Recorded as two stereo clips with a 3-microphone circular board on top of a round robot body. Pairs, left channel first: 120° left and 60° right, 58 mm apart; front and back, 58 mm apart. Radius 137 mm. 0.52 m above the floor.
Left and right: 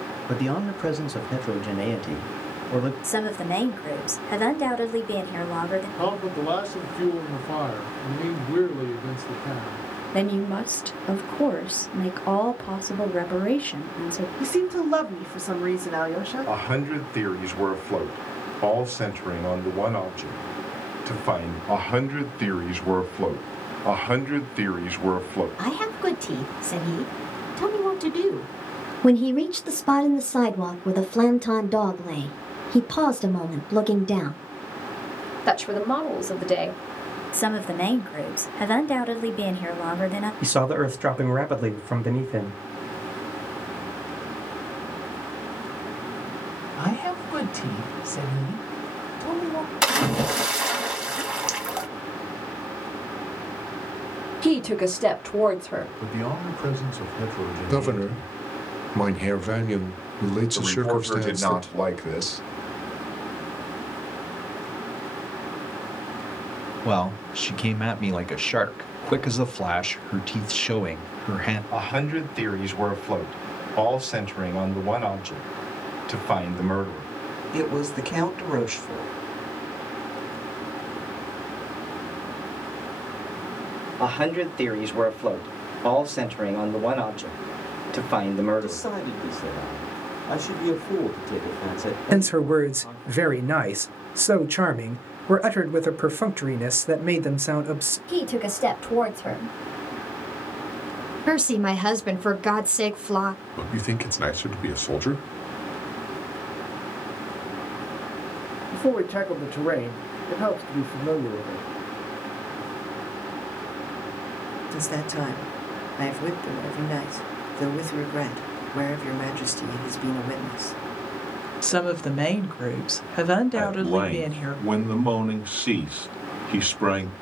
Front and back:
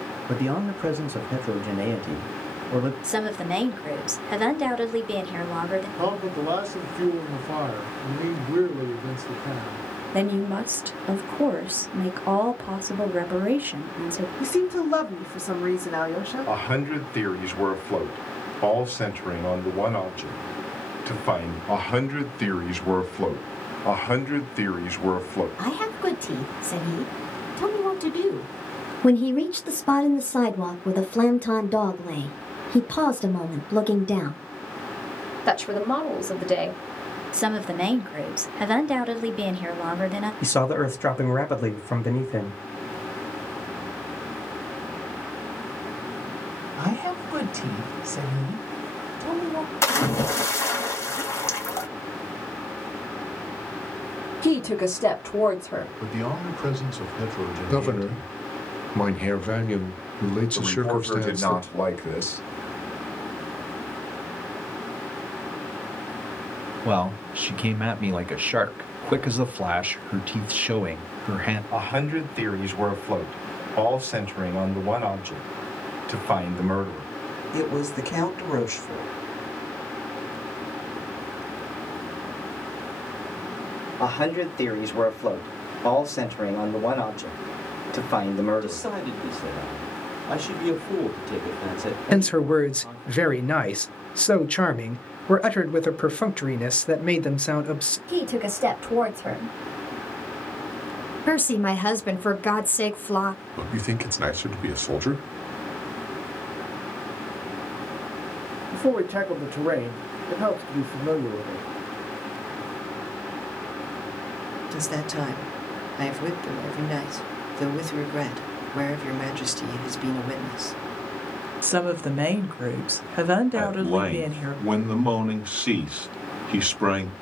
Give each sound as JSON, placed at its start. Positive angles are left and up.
{"t": 0.3, "sound": "a man speaking", "azimuth_deg": -145, "distance_m": 0.8}
{"t": 3.0, "sound": "a woman speaking", "azimuth_deg": 115, "distance_m": 1.1}
{"t": 6.0, "sound": "a man speaking", "azimuth_deg": 175, "distance_m": 0.9}
{"t": 10.1, "sound": "a woman speaking", "azimuth_deg": 165, "distance_m": 0.8}
{"t": 14.4, "sound": "a woman speaking", "azimuth_deg": -20, "distance_m": 1.4}
{"t": 16.5, "sound": "a man speaking", "azimuth_deg": -40, "distance_m": 1.1}
{"t": 21.7, "sound": "a man speaking", "azimuth_deg": -75, "distance_m": 1.1}
{"t": 23.9, "sound": "a man speaking", "azimuth_deg": -15, "distance_m": 0.9}
{"t": 25.6, "sound": "a woman speaking", "azimuth_deg": 55, "distance_m": 1.2}
{"t": 29.0, "sound": "a woman speaking", "azimuth_deg": 55, "distance_m": 0.7}
{"t": 35.5, "sound": "a woman speaking", "azimuth_deg": 60, "distance_m": 1.3}
{"t": 37.3, "sound": "a woman speaking", "azimuth_deg": 125, "distance_m": 0.8}
{"t": 40.4, "sound": "a man speaking", "azimuth_deg": -10, "distance_m": 1.0}
{"t": 46.8, "sound": "a woman speaking", "azimuth_deg": 165, "distance_m": 1.3}
{"t": 49.8, "sound": "a splash", "azimuth_deg": 15, "distance_m": 1.9}
{"t": 54.4, "sound": "a woman speaking", "azimuth_deg": 40, "distance_m": 1.0}
{"t": 56.0, "sound": "a man speaking", "azimuth_deg": -95, "distance_m": 1.8}
{"t": 57.7, "sound": "a man speaking", "azimuth_deg": 35, "distance_m": 0.8}
{"t": 60.5, "sound": "a man speaking", "azimuth_deg": 30, "distance_m": 1.5}
{"t": 66.8, "sound": "a man speaking", "azimuth_deg": 180, "distance_m": 0.6}
{"t": 71.7, "sound": "a man speaking", "azimuth_deg": -130, "distance_m": 1.6}
{"t": 77.5, "sound": "a woman speaking", "azimuth_deg": 15, "distance_m": 1.8}
{"t": 84.0, "sound": "a man speaking", "azimuth_deg": 10, "distance_m": 1.0}
{"t": 88.6, "sound": "a man speaking", "azimuth_deg": 105, "distance_m": 1.1}
{"t": 92.1, "sound": "a man speaking", "azimuth_deg": -60, "distance_m": 0.8}
{"t": 98.1, "sound": "a woman speaking", "azimuth_deg": 160, "distance_m": 1.3}
{"t": 101.3, "sound": "a woman speaking", "azimuth_deg": -5, "distance_m": 1.0}
{"t": 103.6, "sound": "a man speaking", "azimuth_deg": 155, "distance_m": 0.8}
{"t": 108.7, "sound": "a man speaking", "azimuth_deg": 160, "distance_m": 0.8}
{"t": 114.7, "sound": "a man speaking", "azimuth_deg": 105, "distance_m": 1.1}
{"t": 121.6, "sound": "a woman speaking", "azimuth_deg": 180, "distance_m": 0.8}
{"t": 123.5, "sound": "a man speaking", "azimuth_deg": -115, "distance_m": 1.1}